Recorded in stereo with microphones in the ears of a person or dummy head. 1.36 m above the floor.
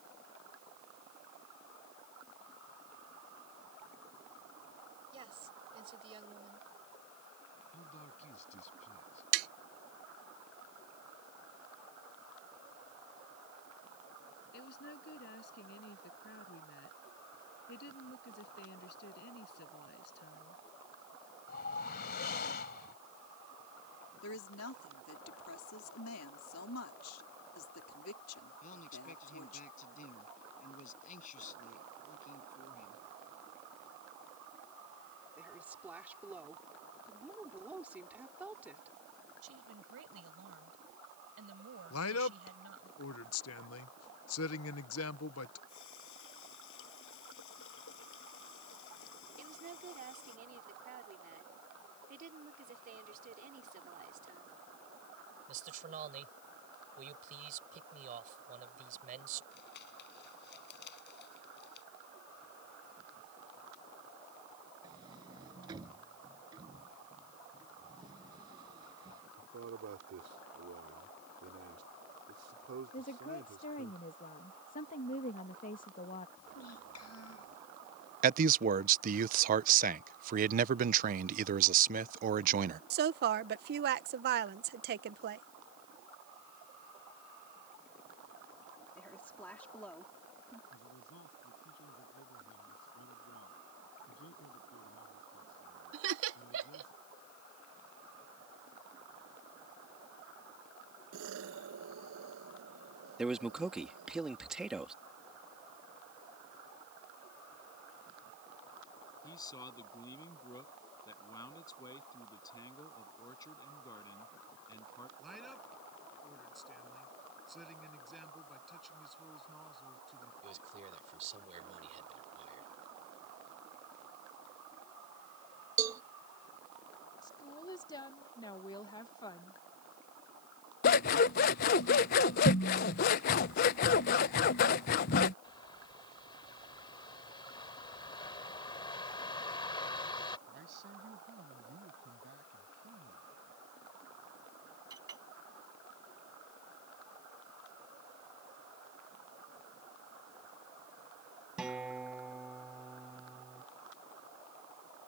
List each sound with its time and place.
5.1 s a woman speaking: 30° right (ahead or behind)
7.7 s a man speaking: 35° left (ahead or behind)
9.3 s tapping: 75° right (ahead or behind)
14.5 s a woman speaking: 55° left (ahead or behind)
21.5 s a whoosh: 55° left (ahead or behind)
24.2 s a woman speaking: 75° left (ahead or behind)
28.6 s a man speaking: 45° left (ahead or behind)
35.4 s a woman speaking: 10° right (ahead or behind)
39.4 s a woman speaking: 80° right
41.9 s a man speaking: 80° left
45.7 s a running tap: 70° left (ahead or behind)
49.4 s a woman speaking: 45° right (ahead or behind)
55.5 s a man speaking: 40° right (ahead or behind)
59.5 s crumpling: 55° left (ahead or behind)
64.8 s a sliding door: 20° right (ahead or behind)
69.4 s a man speaking: 65° right (ahead or behind)
72.9 s a woman speaking: 45° left (ahead or behind)
76.4 s a child speaking: 90° left
78.2 s a man speaking: 45° right (ahead or behind)
82.9 s a woman speaking: 50° right (ahead or behind)
89.0 s a woman speaking: 10° left (ahead or behind)
90.7 s a man speaking: 85° left
95.9 s laughter: 70° right (ahead or behind)
101.1 s an explosion: 75° right (ahead or behind)
103.2 s a man speaking: 5° right (ahead or behind)
109.2 s a man speaking: 20° left (ahead or behind)
115.2 s a man speaking: centre (ahead or behind)
120.4 s a man speaking: 35° right (ahead or behind)
125.8 s a cowbell: 15° right (ahead or behind)
127.2 s a woman speaking: 25° left (ahead or behind)
130.8 s scissors: 45° left (ahead or behind)
135.4 s a bird: 25° left (ahead or behind)
140.5 s a man speaking: 60° right (ahead or behind)
144.9 s a clink: 20° right (ahead or behind)
151.6 s a guitar: 5° right (ahead or behind)